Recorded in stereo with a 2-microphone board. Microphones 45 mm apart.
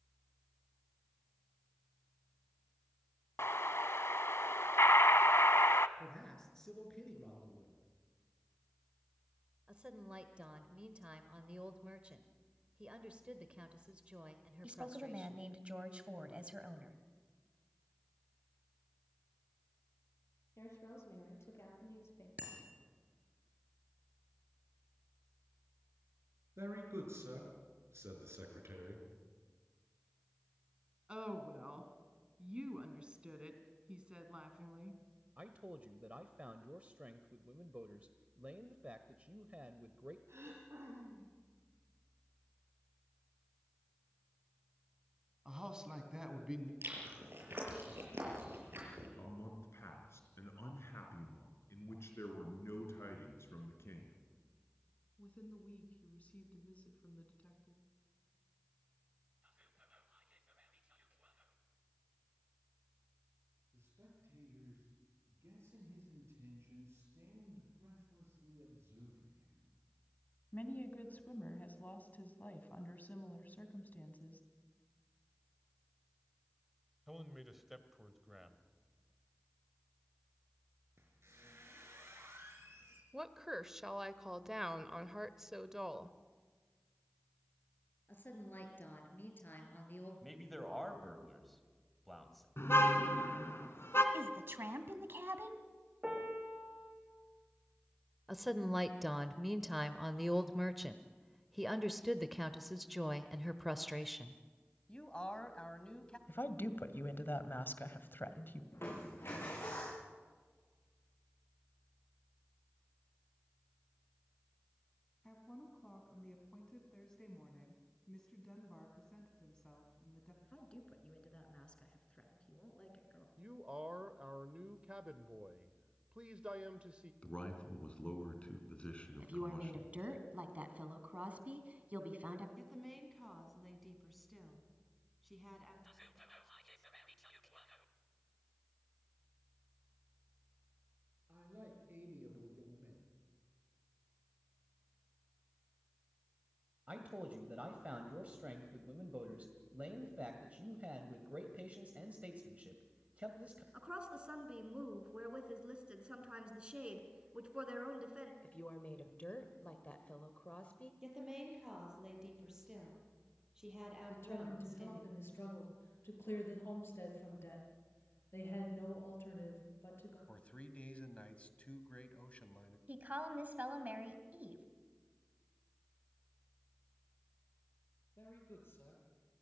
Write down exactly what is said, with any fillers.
Perhaps civil pity robbed the wood. A sudden light dawned meantime on the old merchant. He understood the Countess's joy and her He spoke of a man prostration. named George Ford as her owner. Nurse Rosemary took out the newspaper. Very good, sir, said the secretary. Oh, well, you understood it, he said laughingly. I told you that I found your strength with women voters lay in the fact that you had with great... A house like that would be... A month passed, an unhappy month, in which there were no tidings from the king. Within the week, he received a missive from the detective. The spectators, guessing his intentions, stand breathlessly observing him. Many a good swimmer has lost his life under similar circumstances. Helen made a step towards Graham. What curse shall I call down on hearts so dull? A sudden light dawned meantime on the old... Maybe there are burglars, Flounce. Is the tramp in the cabin? A sudden light dawned meantime on the old merchant. He understood the Countess's joy and her prostration. You are our new captain. If I do put you into that mask I have threatened you... At one o'clock on the appointed Thursday morning, Mister Dunbar presented himself in the... If I do put you into that mask I have threatened, you won't like it, girl. You are our new cabin boy. Pleased I am to see... The rifle was lowered to a position of... If you are made of dirt, like that fellow Crosby, you'll be found out... Yet the main cause lay deeper still. She had... I like amiable young men. I told you that I found your strength with women voters lay in the fact that you had, with great patience and statesmanship, kept this... Across the sunbeam move, wherewith is listed sometimes the shade, which for their own defense... If you are made of dirt, like that fellow Crosby... Yet the main cause lay deeper still. She had outgrown to help in the struggle to clear the homestead from debt. They had no alternative but to... For three days and nights, two great ocean liners... He called this fellow Mary Eve. Very good, sir.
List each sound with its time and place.
3.4 s an explosion: 80° left, 0.8 m
6.0 s a man speaking: 15° left (ahead or behind), 5.5 m
9.7 s a woman speaking: 25° right (ahead or behind), 1.4 m
14.6 s a woman speaking: 25° right (ahead or behind), 2 m
20.6 s a woman speaking: 85° left, 7 m
22.4 s a bicycle bell: 35° right (ahead or behind), 4 m
26.6 s a man speaking: 75° right (ahead or behind), 6 m
31.1 s a woman speaking: 25° right (ahead or behind), 3 m
35.4 s a man speaking: 30° right (ahead or behind), 1.1 m
40.3 s throat clearing: 80° right, 5.5 m
45.5 s a man speaking: 15° right (ahead or behind), 3 m
46.8 s chewing: 55° right (ahead or behind), 7 m
49.2 s a man speaking: 75° left (ahead or behind), 4 m
55.2 s a woman speaking: 35° left (ahead or behind), 4 m
59.4 s whispering: 30° right (ahead or behind), 1.8 m
63.7 s a man speaking: 70° right (ahead or behind), 8.5 m
70.5 s a woman speaking: 40° left (ahead or behind), 3 m
77.1 s a man speaking: 5° right (ahead or behind), 1.6 m
81.0 s a squeak: 80° right, 4 m
83.1 s a woman speaking: 10° right (ahead or behind), 1.0 m
88.1 s a woman speaking: 45° left (ahead or behind), 5 m
90.2 s a man speaking: 5° left (ahead or behind), 2.5 m
92.6 s a car horn: 65° left (ahead or behind), 2 m
94.1 s a woman speaking: 60° right (ahead or behind), 2 m
96.0 s a piano: 20° right (ahead or behind), 7 m
98.3 s a woman speaking: centre (ahead or behind), 0.9 m
104.9 s a man speaking: 20° left (ahead or behind), 1.9 m
106.3 s a woman speaking: 55° left (ahead or behind), 1.7 m
108.7 s crushing: 65° left (ahead or behind), 9 m
115.2 s a woman speaking: 15° left (ahead or behind), 3 m
120.4 s a woman speaking: 25° left (ahead or behind), 4.5 m
123.4 s a man speaking: 25° right (ahead or behind), 1.0 m
127.2 s a man speaking: 25° left (ahead or behind), 3.5 m
129.2 s a woman speaking: 35° right (ahead or behind), 2.5 m
132.6 s a woman speaking: centre (ahead or behind), 3.5 m
135.8 s whispering: 5° left (ahead or behind), 1.6 m
141.3 s a man speaking: 45° right (ahead or behind), 7 m
146.9 s a man speaking: 35° right (ahead or behind), 2.0 m
153.7 s a woman speaking: 25° right (ahead or behind), 4 m
158.4 s a woman speaking: 35° left (ahead or behind), 1.5 m
161.0 s a woman speaking: 15° right (ahead or behind), 7.5 m
164.1 s a woman speaking: 65° left (ahead or behind), 7.5 m
170.3 s a man speaking: 30° left (ahead or behind), 2 m
172.9 s a woman speaking: 35° right (ahead or behind), 2.5 m
178.2 s a man speaking: 60° left (ahead or behind), 8 m